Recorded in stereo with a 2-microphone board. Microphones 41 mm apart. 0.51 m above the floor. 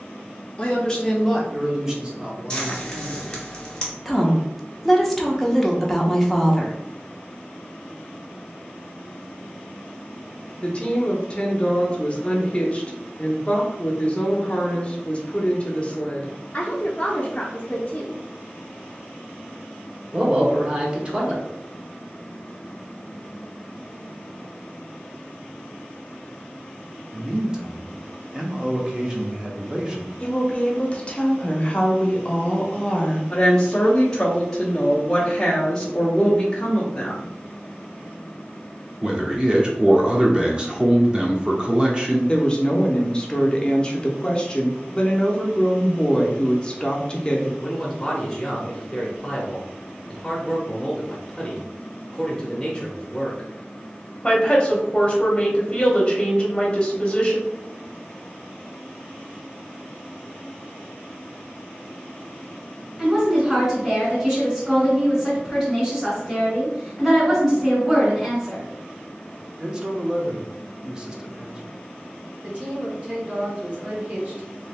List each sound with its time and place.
0.6 s a man speaking: 25° left (ahead or behind), 1.2 m; by 3.3 s 50° right (ahead or behind), 1.5 m
2.5 s frying: 20° left (ahead or behind), 1.0 m
4.0 s a woman speaking: centre (ahead or behind), 0.7 m
10.6 s a woman speaking: 30° left (ahead or behind), 0.8 m
16.5 s a woman speaking: 30° left (ahead or behind), 0.7 m
20.1 s a man speaking: 25° right (ahead or behind), 1.0 m
27.1 s a man speaking: 20° right (ahead or behind), 0.7 m
30.2 s a woman speaking: 30° left (ahead or behind), 0.9 m
33.3 s a woman speaking: 10° left (ahead or behind), 1.2 m
39.0 s a man speaking: 20° right (ahead or behind), 0.8 m
42.3 s a woman speaking: 25° left (ahead or behind), 0.7 m
47.6 s a man speaking: 10° left (ahead or behind), 0.8 m
54.2 s a woman speaking: 20° left (ahead or behind), 0.9 m
63.0 s a woman speaking: centre (ahead or behind), 2.0 m
69.6 s a man speaking: 20° right (ahead or behind), 0.7 m
72.4 s a woman speaking: 30° right (ahead or behind), 1.5 m